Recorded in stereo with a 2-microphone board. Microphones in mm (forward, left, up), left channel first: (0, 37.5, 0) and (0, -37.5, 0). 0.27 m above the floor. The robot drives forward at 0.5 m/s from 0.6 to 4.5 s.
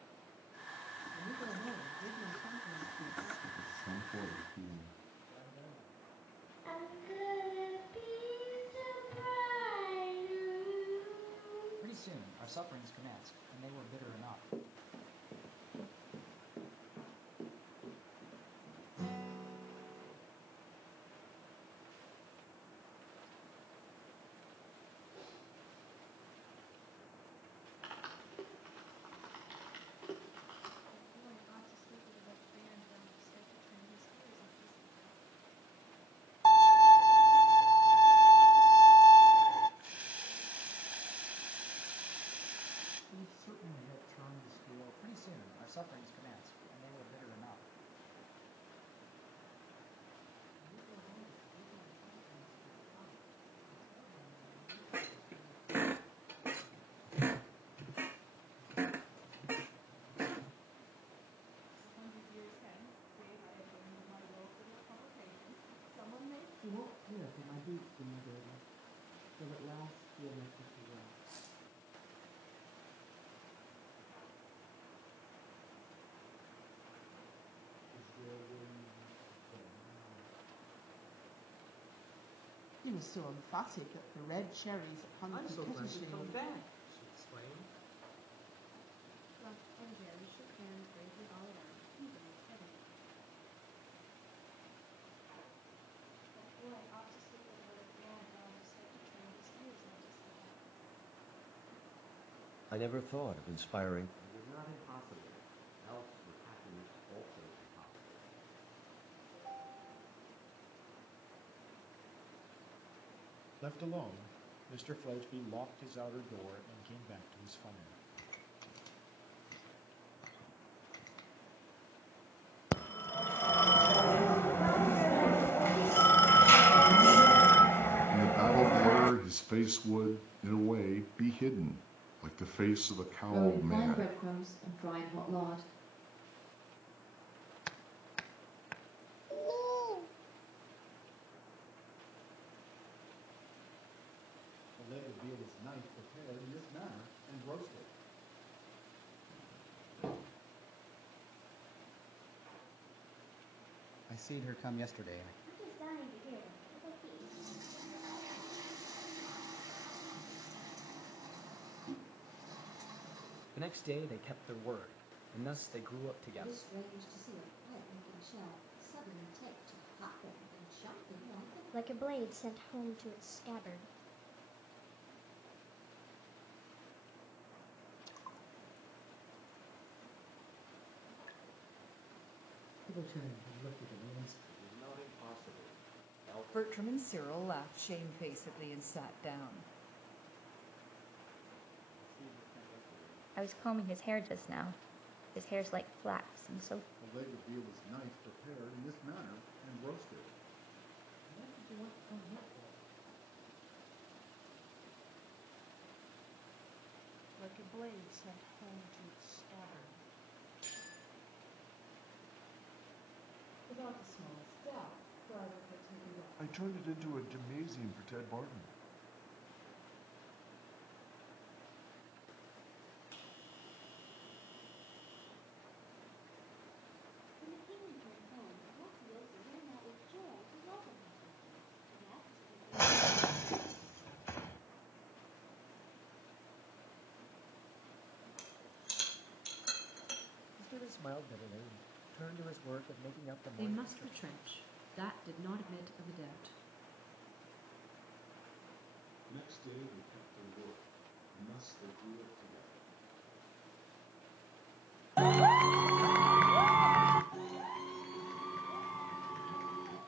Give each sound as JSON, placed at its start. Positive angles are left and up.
{"t": 1.1, "sound": "a woman speaking", "side_deg": -35, "distance_m": 5.0}
{"t": 3.4, "sound": "a man speaking", "side_deg": -55, "distance_m": 2.5}
{"t": 5.3, "sound": "a man speaking", "side_deg": 45, "distance_m": 5.0}
{"t": 6.7, "sound": "singing", "side_deg": 10, "distance_m": 2.0}
{"t": 11.8, "sound": "a man speaking", "side_deg": -60, "distance_m": 2.0}
{"t": 14.1, "sound": "running footsteps", "side_deg": 10, "distance_m": 2.5}
{"t": 19.0, "sound": "a guitar", "side_deg": -50, "distance_m": 6.5}
{"t": 25.1, "sound": "typing on a keyboard", "side_deg": -20, "distance_m": 6.0}
{"t": 30.9, "sound": "a woman speaking", "side_deg": 0, "distance_m": 5.0}
{"t": 36.5, "sound": "a violin", "side_deg": 55, "distance_m": 0.5}
{"t": 39.8, "sound": "a running tap", "side_deg": -20, "distance_m": 0.9}
{"t": 43.1, "sound": "a man speaking", "side_deg": 45, "distance_m": 2.5}
{"t": 45.0, "sound": "a man speaking", "side_deg": 40, "distance_m": 2.0}
{"t": 50.6, "sound": "a woman speaking", "side_deg": -75, "distance_m": 6.5}
{"t": 54.7, "sound": "a squeak", "side_deg": -30, "distance_m": 0.7}
{"t": 61.6, "sound": "a woman speaking", "side_deg": -35, "distance_m": 3.0}
{"t": 66.6, "sound": "a woman speaking", "side_deg": -40, "distance_m": 3.0}
{"t": 71.3, "sound": "a dropped coin", "side_deg": 15, "distance_m": 6.5}
{"t": 77.9, "sound": "a man speaking", "side_deg": -45, "distance_m": 7.5}
{"t": 82.8, "sound": "a woman speaking", "side_deg": 55, "distance_m": 2.0}
{"t": 85.3, "sound": "a man speaking", "side_deg": 55, "distance_m": 3.0}
{"t": 89.4, "sound": "a woman speaking", "side_deg": -30, "distance_m": 4.0}
{"t": 96.3, "sound": "a woman speaking", "side_deg": -10, "distance_m": 8.0}
{"t": 102.7, "sound": "a man speaking", "side_deg": 25, "distance_m": 1.1}
{"t": 104.2, "sound": "a man speaking", "side_deg": -40, "distance_m": 3.0}
{"t": 109.3, "sound": "a ringtone", "side_deg": -35, "distance_m": 9.0}
{"t": 113.6, "sound": "a man speaking", "side_deg": -10, "distance_m": 1.9}
{"t": 118.1, "sound": "a pop", "side_deg": 65, "distance_m": 1.2}
{"t": 122.7, "sound": "a phone ringing", "side_deg": 30, "distance_m": 0.7}
{"t": 128.1, "sound": "a man speaking", "side_deg": -15, "distance_m": 2.0}
{"t": 133.3, "sound": "a woman speaking", "side_deg": 5, "distance_m": 4.5}
{"t": 137.7, "sound": "hammering", "side_deg": 15, "distance_m": 1.0}
{"t": 139.3, "sound": "a bird", "side_deg": 55, "distance_m": 1.2}
{"t": 144.8, "sound": "a man speaking", "side_deg": -5, "distance_m": 7.5}
{"t": 149.3, "sound": "a doorbell", "side_deg": -15, "distance_m": 7.0}
{"t": 154.1, "sound": "a man speaking", "side_deg": 50, "distance_m": 1.3}
{"t": 155.5, "sound": "a woman speaking", "side_deg": -25, "distance_m": 9.0}
{"t": 157.2, "sound": "a toilet flushing", "side_deg": -55, "distance_m": 1.9}
{"t": 163.6, "sound": "a man speaking", "side_deg": -25, "distance_m": 1.1}
{"t": 166.4, "sound": "a woman speaking", "side_deg": -70, "distance_m": 5.5}
{"t": 171.7, "sound": "a woman speaking", "side_deg": 0, "distance_m": 1.2}
{"t": 178.1, "sound": "a splash", "side_deg": 55, "distance_m": 1.4}
{"t": 182.9, "sound": "a man speaking", "side_deg": 25, "distance_m": 4.5}
{"t": 184.4, "sound": "a man speaking", "side_deg": -5, "distance_m": 8.0}
{"t": 186.5, "sound": "a woman speaking", "side_deg": 30, "distance_m": 1.1}
{"t": 192.0, "sound": "a man speaking", "side_deg": -25, "distance_m": 7.0}
{"t": 193.4, "sound": "a woman speaking", "side_deg": 15, "distance_m": 1.0}
{"t": 197.0, "sound": "a man speaking", "side_deg": -60, "distance_m": 3.0}
{"t": 201.3, "sound": "a man speaking", "side_deg": -35, "distance_m": 5.0}
{"t": 207.4, "sound": "a woman speaking", "side_deg": -15, "distance_m": 1.3}
{"t": 210.6, "sound": "a bell", "side_deg": -80, "distance_m": 8.0}
{"t": 213.7, "sound": "a woman speaking", "side_deg": 40, "distance_m": 6.0}
{"t": 216.4, "sound": "a man speaking", "side_deg": -5, "distance_m": 2.0}
{"t": 223.1, "sound": "a bell", "side_deg": 30, "distance_m": 3.5}
{"t": 227.4, "sound": "a woman speaking", "side_deg": -5, "distance_m": 6.5}
{"t": 232.7, "sound": "breaking glass", "side_deg": 35, "distance_m": 0.8}
{"t": 238.4, "sound": "a rattle", "side_deg": -5, "distance_m": 4.5}
{"t": 240.6, "sound": "a man speaking", "side_deg": 35, "distance_m": 1.1}
{"t": 243.6, "sound": "a woman speaking", "side_deg": -20, "distance_m": 2.5}
{"t": 249.3, "sound": "a man speaking", "side_deg": -75, "distance_m": 5.0}
{"t": 255.2, "sound": "a clap", "side_deg": -25, "distance_m": 1.1}
{"t": 257.3, "sound": "a clap", "side_deg": 5, "distance_m": 6.5}